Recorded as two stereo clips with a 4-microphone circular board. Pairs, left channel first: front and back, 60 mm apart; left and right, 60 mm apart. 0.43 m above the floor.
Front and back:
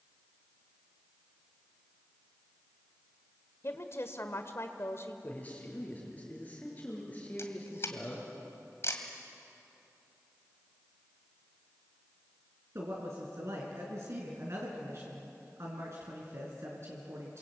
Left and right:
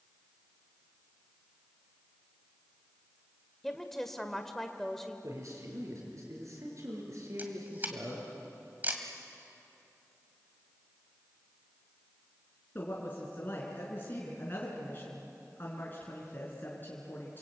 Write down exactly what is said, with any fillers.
Hypnotists are much like those who But its seriousness is essentially the seriousness of. So, what was it like uh, receiving another commission on March twenty-fifth, seventeen forty-two?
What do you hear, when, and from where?
3.6 s a woman speaking: 5° left, 1.4 m
5.2 s a man speaking: 65° right, 7 m
7.4 s a camera shutter: 35° right, 2.5 m
12.8 s a woman speaking: 145° left, 4 m